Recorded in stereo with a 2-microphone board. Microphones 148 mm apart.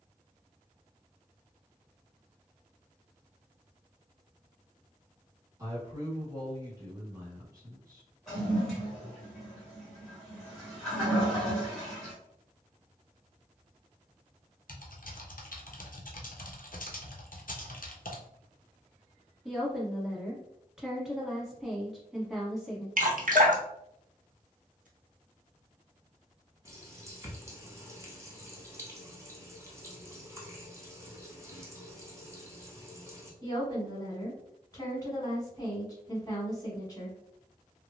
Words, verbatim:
I approve of all you do in my absence. He opened the letter, turned to the last page, and found the signature. He opened the letter, turned to the last page, and found the signature.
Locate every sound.
5.6 s a man speaking: 20° right (ahead or behind), 1.6 m
8.3 s a toilet flushing: centre (ahead or behind), 1.6 m
14.7 s typing on a keyboard: 70° left (ahead or behind), 0.7 m
19.4 s a woman speaking: 5° right (ahead or behind), 1.1 m
23.0 s dripping: 65° right (ahead or behind), 0.8 m
26.6 s a running tap: 20° right (ahead or behind), 0.8 m
33.4 s a woman speaking: 25° left (ahead or behind), 1.2 m